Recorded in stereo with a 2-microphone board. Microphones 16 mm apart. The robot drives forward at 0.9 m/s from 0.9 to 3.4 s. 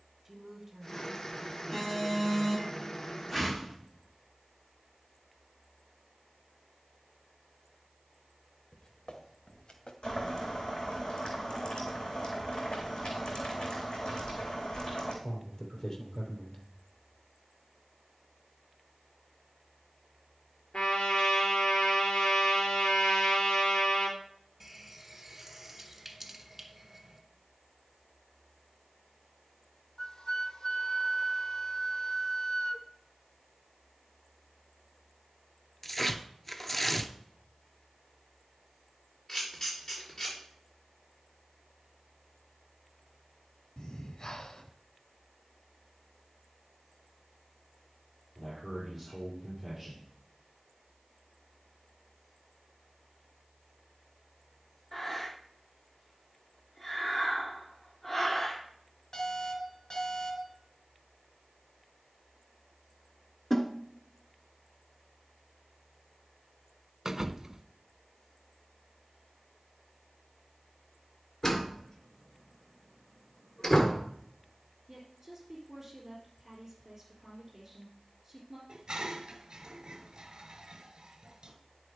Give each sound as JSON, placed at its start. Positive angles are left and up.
{"t": 0.2, "sound": "a woman speaking", "side_deg": -25, "distance_m": 1.3}
{"t": 1.7, "sound": "an alarm", "side_deg": 20, "distance_m": 5.5}
{"t": 3.3, "sound": "a whoosh", "side_deg": 20, "distance_m": 5.5}
{"t": 8.7, "sound": "footsteps", "side_deg": 75, "distance_m": 1.5}
{"t": 10.0, "sound": "boiling", "side_deg": 75, "distance_m": 3.5}
{"t": 15.2, "sound": "a man speaking", "side_deg": 50, "distance_m": 3.0}
{"t": 20.7, "sound": "a trumpet", "side_deg": 80, "distance_m": 3.0}
{"t": 24.6, "sound": "a running tap", "side_deg": -10, "distance_m": 1.1}
{"t": 30.0, "sound": "a flute", "side_deg": 70, "distance_m": 1.0}
{"t": 35.8, "sound": "tearing paper", "side_deg": 20, "distance_m": 0.7}
{"t": 39.3, "sound": "a camera shutter", "side_deg": 35, "distance_m": 6.0}
{"t": 43.8, "sound": "breathing", "side_deg": 50, "distance_m": 1.1}
{"t": 48.4, "sound": "a man speaking", "side_deg": 15, "distance_m": 5.5}
{"t": 54.9, "sound": "breathing", "side_deg": 25, "distance_m": 2.0}
{"t": 59.1, "sound": "an alarm", "side_deg": 45, "distance_m": 2.5}
{"t": 63.5, "sound": "a snare drum", "side_deg": 25, "distance_m": 1.2}
{"t": 67.0, "sound": "a thud", "side_deg": -30, "distance_m": 0.6}
{"t": 71.4, "sound": "a door slam", "side_deg": 35, "distance_m": 1.9}
{"t": 74.9, "sound": "a woman speaking", "side_deg": -15, "distance_m": 3.5}
{"t": 78.7, "sound": "dishes clattering", "side_deg": -50, "distance_m": 1.5}